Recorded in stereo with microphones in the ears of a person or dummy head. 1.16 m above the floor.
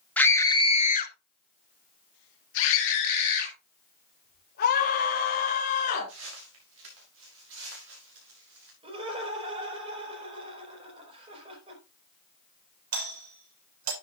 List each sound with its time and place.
0.2 s a scream: 10° left (ahead or behind), 1.5 m; by 6.1 s 50° left (ahead or behind), 5 m
6.1 s footsteps: 75° right (ahead or behind), 5.5 m; by 8.7 s 70° right (ahead or behind), 6 m
8.8 s laughter: 35° right (ahead or behind), 4.5 m
12.9 s a doorbell: 80° right, 7.5 m